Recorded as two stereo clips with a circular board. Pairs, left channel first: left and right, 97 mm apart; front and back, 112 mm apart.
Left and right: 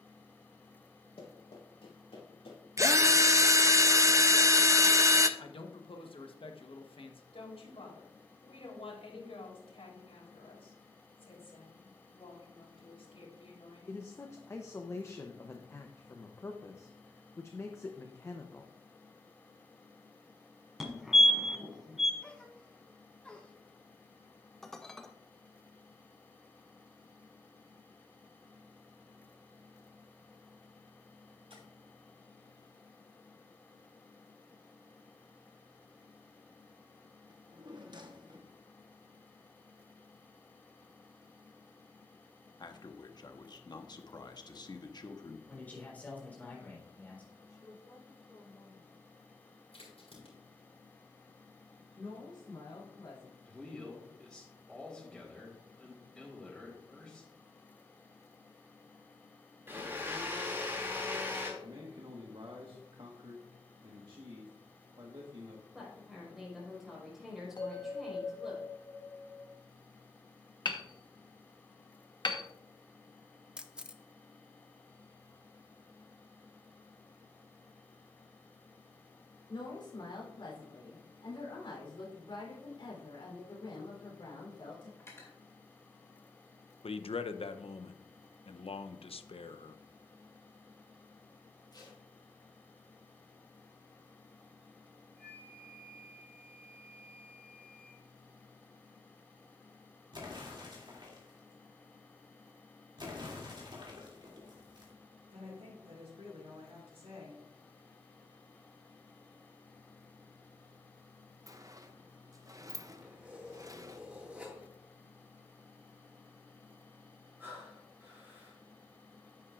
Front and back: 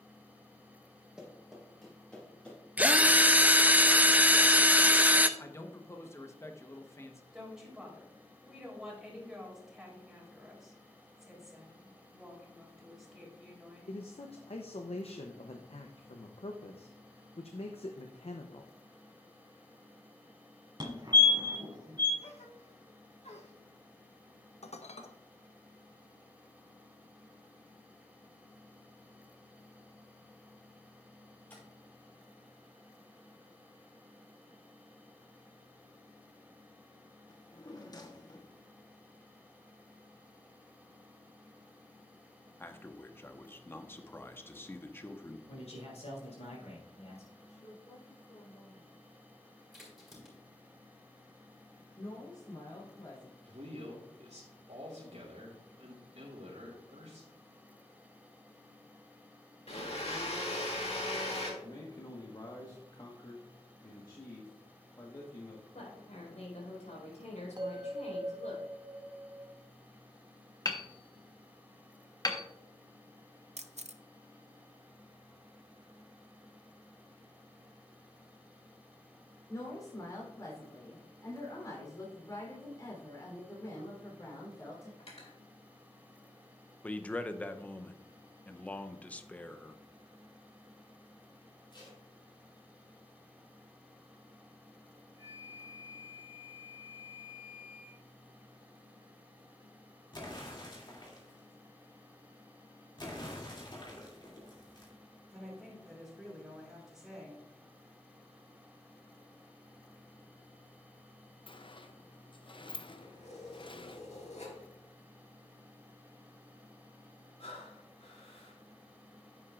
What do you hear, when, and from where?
1.2 s running footsteps: 95° left, 3 m; by 2.6 s 80° left, 4.5 m
2.8 s a drill: 115° right, 0.5 m
5.4 s a man speaking: 65° left, 1.0 m
7.3 s a woman speaking: 95° left, 3.5 m
13.9 s a man speaking: 25° left, 0.7 m
20.8 s a fire alarm: 175° right, 1.4 m
22.2 s a gasp: 10° left, 1.5 m
24.6 s dishes clattering: 5° left, 0.7 m
31.5 s tapping: 75° right, 5 m
37.3 s a drawer: 50° right, 1.0 m
42.6 s a man speaking: 65° left, 0.9 m
45.5 s a man speaking: 15° left, 4 m
47.5 s a woman speaking: 15° left, 4.5 m
49.7 s a crack: 90° left, 4.5 m
52.0 s a woman speaking: 40° left, 3.5 m
53.5 s a man speaking: straight behind, 2 m
59.7 s a blender: 20° right, 2.5 m
61.6 s a man speaking: 55° right, 1.3 m
65.8 s a woman speaking: 5° right, 4.5 m
67.6 s a bell: 130° left, 1.1 m
70.7 s hammering: 55° left, 1.2 m
73.6 s a camera shutter: 170° right, 0.6 m
79.5 s a woman speaking: 55° left, 3.5 m
85.0 s cutlery clinking: 25° left, 2.5 m
86.8 s a man speaking: 75° left, 0.6 m
91.7 s tape being pulled: 45° left, 4.5 m
95.2 s a flute: 175° left, 2.5 m
100.1 s an explosion: 50° right, 2.5 m
105.3 s a woman speaking: 95° right, 4 m
111.5 s a sliding door: 35° right, 0.6 m
113.0 s keys jangling: 15° right, 2.0 m
117.4 s breathing: 20° right, 5 m